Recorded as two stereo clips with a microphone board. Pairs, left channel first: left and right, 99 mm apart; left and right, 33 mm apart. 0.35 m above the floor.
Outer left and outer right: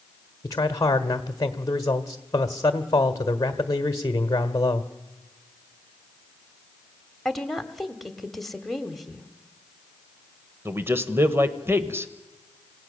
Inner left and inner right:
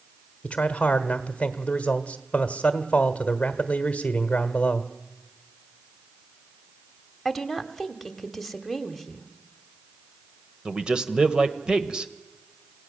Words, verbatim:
He tried hard not to think of the results of a sudden fall to the rapidly receding ground below. I do not think it could disagree with you. So we just live like pigs.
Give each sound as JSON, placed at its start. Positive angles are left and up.
{"t": 0.4, "sound": "a man speaking", "side_deg": 30, "distance_m": 1.3}
{"t": 7.2, "sound": "a woman speaking", "side_deg": 0, "distance_m": 1.4}
{"t": 10.7, "sound": "a man speaking", "side_deg": -25, "distance_m": 1.3}